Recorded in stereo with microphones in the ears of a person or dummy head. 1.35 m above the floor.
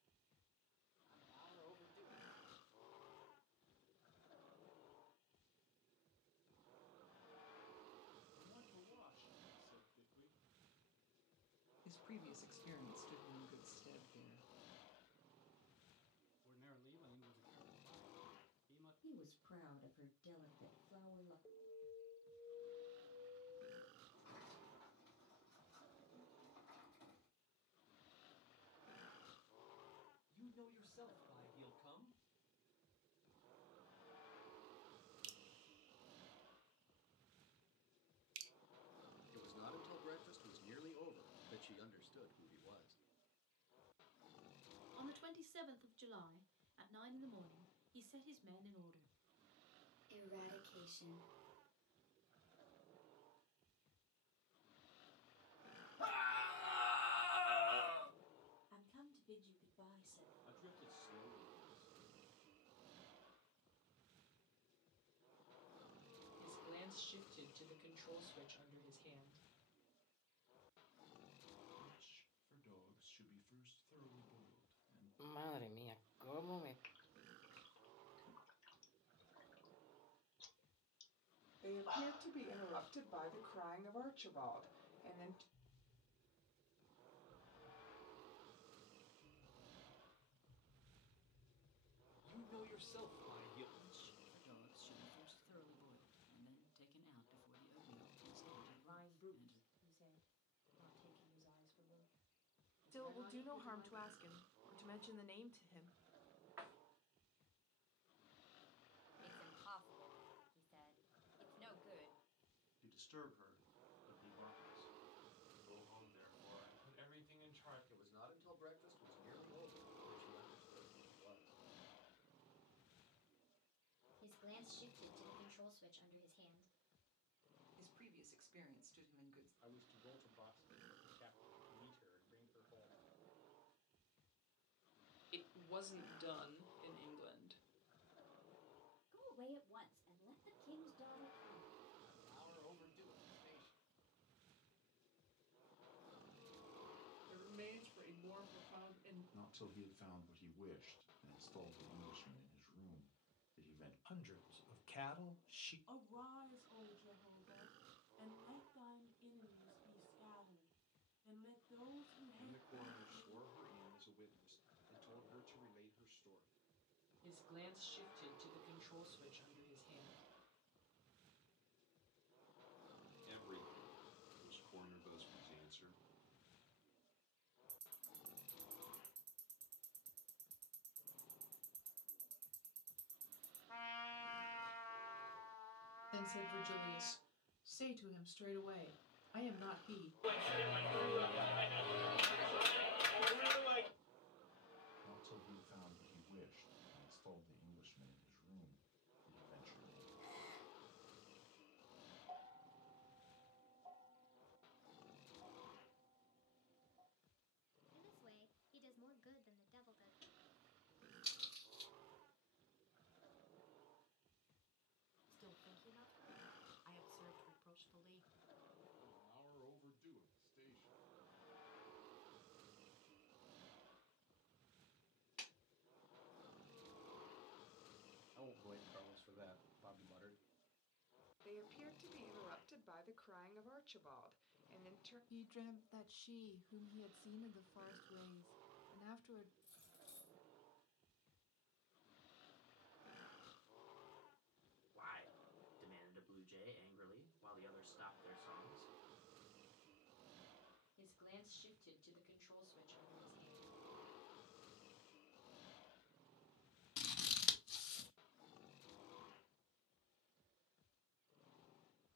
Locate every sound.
1.1 s a man speaking: 20° left (ahead or behind), 2 m
8.3 s a man speaking: 80° left, 1.0 m
11.8 s a woman speaking: 75° left (ahead or behind), 0.6 m
16.4 s a man speaking: centre (ahead or behind), 0.9 m
19.0 s a woman speaking: 75° left (ahead or behind), 0.9 m
21.4 s an alarm: centre (ahead or behind), 0.8 m
24.1 s a sliding door: 25° left (ahead or behind), 3 m
30.3 s a man speaking: 40° left (ahead or behind), 2 m
35.2 s dripping: 65° right (ahead or behind), 0.5 m
39.3 s a man speaking: 50° left (ahead or behind), 0.7 m
45.0 s a woman speaking: 60° right (ahead or behind), 0.6 m
50.1 s a woman speaking: 55° right (ahead or behind), 1.1 m
56.0 s a scream: 65° left (ahead or behind), 2.5 m
58.7 s a woman speaking: 30° left (ahead or behind), 2 m
60.5 s a man speaking: 35° left (ahead or behind), 1.5 m
66.4 s a woman speaking: 40° left (ahead or behind), 2 m
71.8 s a man speaking: 45° left (ahead or behind), 1.3 m
75.2 s a cough: 15° left (ahead or behind), 0.5 m
76.8 s a gasp: 75° left (ahead or behind), 1.3 m
81.6 s a woman speaking: 30° left (ahead or behind), 2.5 m
85.5 s an explosion: 60° left (ahead or behind), 3 m
92.2 s a man speaking: 35° left (ahead or behind), 0.9 m
93.8 s a man speaking: 90° left, 0.8 m
98.6 s a woman speaking: 40° left (ahead or behind), 1.3 m
102.9 s a woman speaking: 10° left (ahead or behind), 0.5 m
106.6 s a door slam: 10° right (ahead or behind), 1.2 m
109.2 s a woman speaking: centre (ahead or behind), 0.8 m
112.8 s a man speaking: 80° left, 1.3 m
115.6 s a man speaking: 25° left (ahead or behind), 3 m
117.9 s a man speaking: 55° left (ahead or behind), 2 m
124.2 s a woman speaking: 55° left (ahead or behind), 1.6 m
127.8 s a woman speaking: 40° right (ahead or behind), 0.9 m
129.6 s a man speaking: 15° left (ahead or behind), 1.1 m
135.3 s a woman speaking: 50° left (ahead or behind), 0.9 m
139.1 s a woman speaking: 40° left (ahead or behind), 2.5 m
142.0 s a man speaking: 15° left (ahead or behind), 2.5 m
147.3 s a woman speaking: 40° right (ahead or behind), 0.9 m
149.3 s a man speaking: 45° left (ahead or behind), 1.4 m
154.1 s a man speaking: 40° left (ahead or behind), 0.7 m
155.9 s a woman speaking: 25° left (ahead or behind), 3 m
162.4 s a man speaking: 45° left (ahead or behind), 2 m
167.2 s a woman speaking: 30° right (ahead or behind), 1.4 m
173.3 s a man speaking: 45° left (ahead or behind), 1.8 m
177.7 s ticking: 45° right (ahead or behind), 0.7 m
183.7 s a trumpet: 15° left (ahead or behind), 0.9 m
186.1 s a woman speaking: 75° left (ahead or behind), 1.8 m
190.2 s a clap: 35° left (ahead or behind), 1.6 m
195.0 s a man speaking: 40° left (ahead or behind), 3 m
200.2 s a squeak: 65° left (ahead or behind), 1.2 m
202.3 s a bell: 25° right (ahead or behind), 0.5 m
207.9 s a woman speaking: 60° left (ahead or behind), 0.7 m
210.2 s a crack: 30° left (ahead or behind), 2 m
215.3 s a woman speaking: 5° left (ahead or behind), 1.1 m
218.9 s a man speaking: 45° left (ahead or behind), 1.5 m
225.4 s a clap: 5° left (ahead or behind), 2.0 m
228.3 s a man speaking: 10° right (ahead or behind), 0.7 m
231.4 s a woman speaking: centre (ahead or behind), 0.6 m
235.3 s a woman speaking: 75° left (ahead or behind), 0.6 m
239.6 s keys jangling: 65° left (ahead or behind), 1.2 m
244.9 s a man speaking: 40° left (ahead or behind), 3 m
251.0 s a woman speaking: 75° left (ahead or behind), 1.3 m
257.0 s scissors: 80° left, 0.7 m